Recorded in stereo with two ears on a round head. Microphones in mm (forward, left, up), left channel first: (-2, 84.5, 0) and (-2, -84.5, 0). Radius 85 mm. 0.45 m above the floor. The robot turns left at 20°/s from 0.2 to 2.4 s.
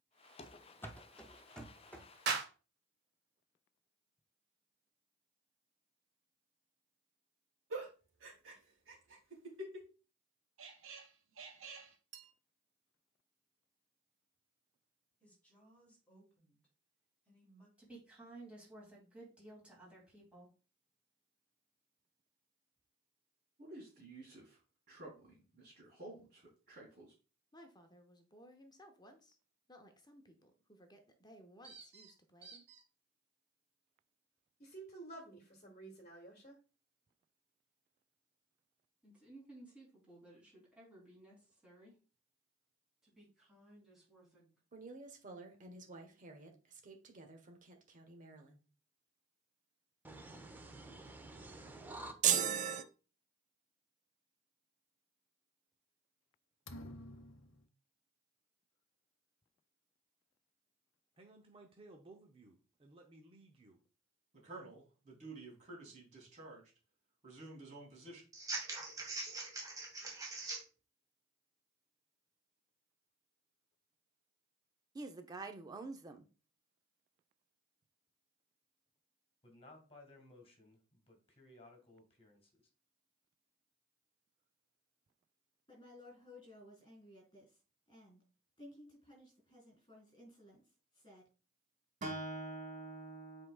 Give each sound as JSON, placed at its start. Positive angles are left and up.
{"t": 0.4, "sound": "running footsteps", "side_deg": 35, "distance_m": 0.6}
{"t": 2.3, "sound": "a clap", "side_deg": -55, "distance_m": 1.7}
{"t": 7.7, "sound": "a giggle", "side_deg": -70, "distance_m": 3.0}
{"t": 10.6, "sound": "a squeak", "side_deg": -75, "distance_m": 2.5}
{"t": 12.1, "sound": "a bell", "side_deg": -60, "distance_m": 0.6}
{"t": 15.2, "sound": "a woman speaking", "side_deg": 5, "distance_m": 4.0}
{"t": 17.8, "sound": "a woman speaking", "side_deg": -5, "distance_m": 3.5}
{"t": 23.6, "sound": "a man speaking", "side_deg": -40, "distance_m": 3.5}
{"t": 27.5, "sound": "a woman speaking", "side_deg": 20, "distance_m": 1.0}
{"t": 31.6, "sound": "a squeak", "side_deg": -65, "distance_m": 3.5}
{"t": 34.6, "sound": "a woman speaking", "side_deg": 40, "distance_m": 1.3}
{"t": 39.0, "sound": "a woman speaking", "side_deg": -5, "distance_m": 4.5}
{"t": 43.0, "sound": "a woman speaking", "side_deg": 0, "distance_m": 4.0}
{"t": 44.7, "sound": "a woman speaking", "side_deg": -45, "distance_m": 1.4}
{"t": 50.0, "sound": "laughter", "side_deg": -10, "distance_m": 1.1}
{"t": 52.2, "sound": "a chime", "side_deg": -40, "distance_m": 0.5}
{"t": 56.7, "sound": "a thud", "side_deg": 75, "distance_m": 0.7}
{"t": 61.2, "sound": "a man speaking", "side_deg": -30, "distance_m": 0.9}
{"t": 64.3, "sound": "a man speaking", "side_deg": -40, "distance_m": 3.5}
{"t": 68.3, "sound": "scissors", "side_deg": -20, "distance_m": 2.0}
{"t": 75.0, "sound": "a woman speaking", "side_deg": -20, "distance_m": 0.7}
{"t": 79.4, "sound": "a man speaking", "side_deg": 30, "distance_m": 2.5}
{"t": 85.7, "sound": "a woman speaking", "side_deg": 25, "distance_m": 3.5}
{"t": 92.0, "sound": "a guitar", "side_deg": -40, "distance_m": 1.8}